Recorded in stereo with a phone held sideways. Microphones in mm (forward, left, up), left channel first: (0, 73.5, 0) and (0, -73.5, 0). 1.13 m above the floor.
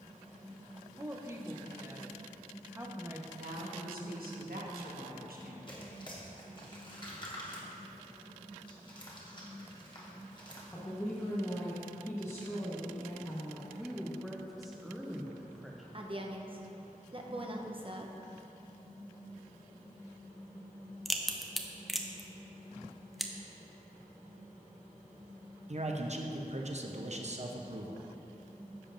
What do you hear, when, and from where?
1.0 s a woman speaking: 20° right (ahead or behind), 0.7 m
3.3 s a woman speaking: 85° right, 1.2 m
5.7 s tearing paper: 35° left (ahead or behind), 1.2 m
10.7 s a woman speaking: 15° left (ahead or behind), 1.1 m
13.8 s a woman speaking: centre (ahead or behind), 0.6 m
15.9 s a woman speaking: 35° right (ahead or behind), 0.7 m
21.1 s a crack: centre (ahead or behind), 0.5 m
25.7 s a man speaking: 50° right (ahead or behind), 0.7 m